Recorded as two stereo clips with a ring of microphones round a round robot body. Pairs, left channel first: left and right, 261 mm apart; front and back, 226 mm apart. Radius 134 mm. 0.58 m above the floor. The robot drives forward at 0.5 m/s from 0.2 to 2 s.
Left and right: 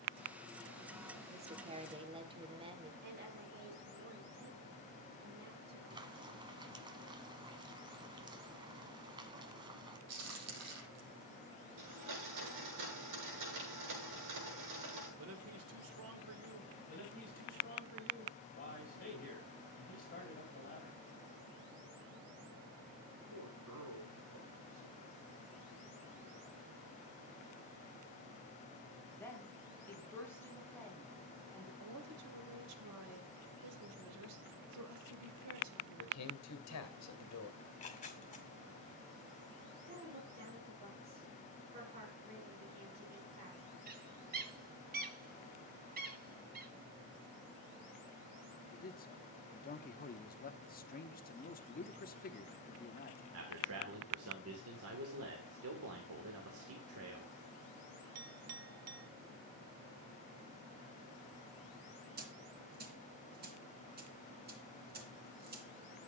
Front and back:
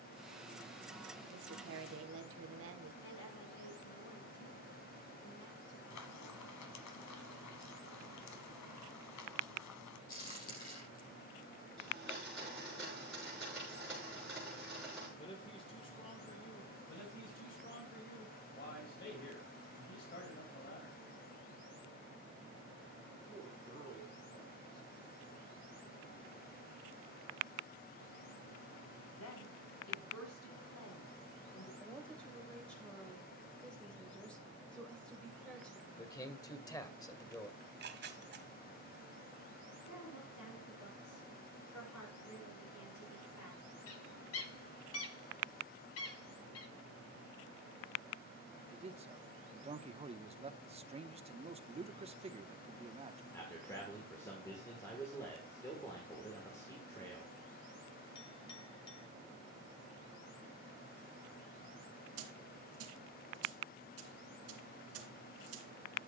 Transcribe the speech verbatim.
Si Faraday led through the manly. What if he's too strong for you? What if he's too strong for you? Why, stay here. He started on the ladder. You were a girl. Then it burst into flame. And I wanted to arrange my business measures so as to be prepared. There came two taps at the door. Carol looked down at the books. Her heart really began to beat fast. He did so, and Don Quixote was left the strangest and most ludicrous figure that could be imagined. After traveling for some distance, I was led, still blindfolded, on a steep trail.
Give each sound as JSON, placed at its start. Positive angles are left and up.
{"t": 1.3, "sound": "a woman speaking", "azimuth_deg": -150, "distance_m": 1.1}
{"t": 3.0, "sound": "a woman speaking", "azimuth_deg": -40, "distance_m": 3.5}
{"t": 5.9, "sound": "frying", "azimuth_deg": -15, "distance_m": 1.2}
{"t": 10.1, "sound": "a crack", "azimuth_deg": -60, "distance_m": 5.0}
{"t": 11.8, "sound": "a blender", "azimuth_deg": -90, "distance_m": 6.5}
{"t": 15.2, "sound": "a man speaking", "azimuth_deg": -70, "distance_m": 2.5}
{"t": 16.9, "sound": "a man speaking", "azimuth_deg": 35, "distance_m": 8.0}
{"t": 23.3, "sound": "a man speaking", "azimuth_deg": -70, "distance_m": 5.5}
{"t": 29.2, "sound": "a woman speaking", "azimuth_deg": 10, "distance_m": 3.5}
{"t": 31.8, "sound": "a woman speaking", "azimuth_deg": -85, "distance_m": 2.5}
{"t": 36.0, "sound": "a man speaking", "azimuth_deg": 75, "distance_m": 2.0}
{"t": 37.6, "sound": "tearing paper", "azimuth_deg": 150, "distance_m": 2.0}
{"t": 39.9, "sound": "a woman speaking", "azimuth_deg": -25, "distance_m": 6.5}
{"t": 43.9, "sound": "a bird", "azimuth_deg": -35, "distance_m": 1.5}
{"t": 48.7, "sound": "a man speaking", "azimuth_deg": 130, "distance_m": 1.1}
{"t": 53.3, "sound": "a man speaking", "azimuth_deg": -75, "distance_m": 2.0}
{"t": 58.1, "sound": "a clink", "azimuth_deg": -70, "distance_m": 1.3}
{"t": 62.2, "sound": "a dropped coin", "azimuth_deg": -145, "distance_m": 3.0}